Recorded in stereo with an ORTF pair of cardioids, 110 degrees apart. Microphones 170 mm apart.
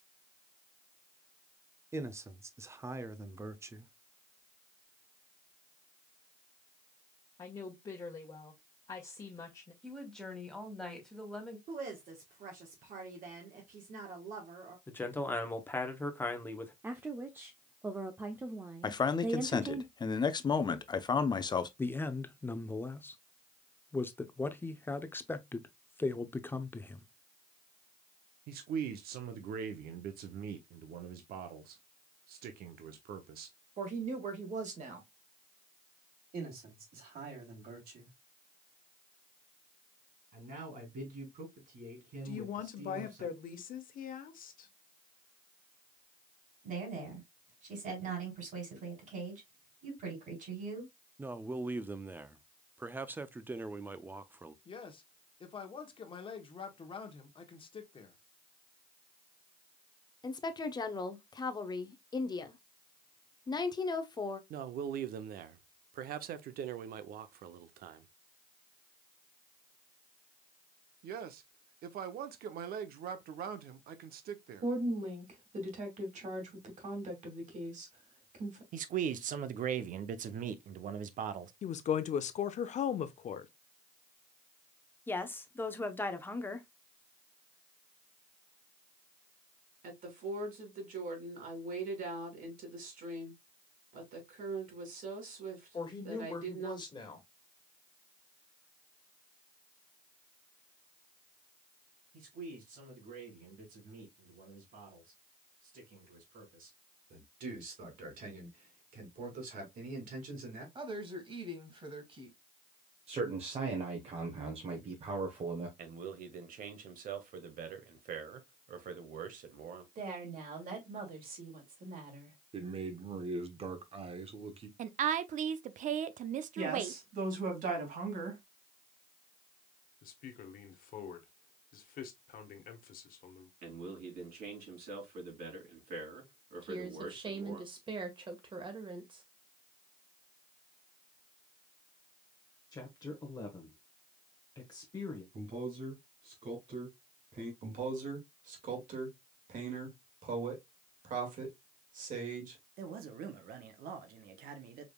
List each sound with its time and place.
1.9 s a man speaking: 15° right, 0.7 m
7.4 s a woman speaking: 25° left, 1.5 m
9.8 s a woman speaking: 5° left, 2.0 m
11.7 s a woman speaking: 55° right, 1.4 m
14.9 s a man speaking: 10° left, 1.0 m
16.8 s a woman speaking: 15° right, 0.6 m
18.8 s a man speaking: 25° left, 0.7 m
21.8 s a man speaking: 10° left, 0.7 m
28.5 s a man speaking: 65° right, 0.8 m
33.8 s a woman speaking: 50° right, 1.9 m
36.3 s a man speaking: 65° right, 3 m
40.3 s a man speaking: 55° right, 3.5 m
42.2 s a woman speaking: 55° left, 1.1 m
46.6 s a woman speaking: 55° right, 3.5 m
51.2 s a man speaking: 10° right, 0.6 m
54.6 s a man speaking: 30° left, 1.2 m
60.2 s a woman speaking: 25° left, 0.8 m
64.5 s a man speaking: 65° right, 0.7 m
71.0 s a man speaking: 65° right, 0.9 m
74.6 s a woman speaking: 50° right, 2.5 m
78.7 s a man speaking: 55° right, 0.7 m
81.6 s a woman speaking: 45° left, 0.6 m
85.1 s a woman speaking: 10° left, 0.8 m
89.8 s a woman speaking: 60° right, 3 m
95.7 s a woman speaking: 25° left, 2 m
102.1 s a man speaking: 55° right, 3 m
107.1 s a man speaking: 60° right, 3 m
110.8 s a woman speaking: 30° right, 2.5 m
113.1 s a man speaking: 40° right, 1.2 m
115.8 s a man speaking: 60° right, 1.3 m
120.0 s a woman speaking: 60° right, 2.5 m
122.5 s a man speaking: 35° right, 1.2 m
124.8 s a woman speaking: 50° right, 0.6 m
126.6 s a woman speaking: 55° right, 2.5 m
130.0 s a man speaking: 60° left, 1.4 m
133.6 s a man speaking: 65° right, 3 m
136.6 s a woman speaking: 30° right, 1.6 m
142.7 s a man speaking: 25° left, 1.2 m
145.3 s a man speaking: 45° right, 2.5 m
147.6 s a man speaking: 55° right, 2 m
152.8 s a man speaking: 70° right, 0.9 m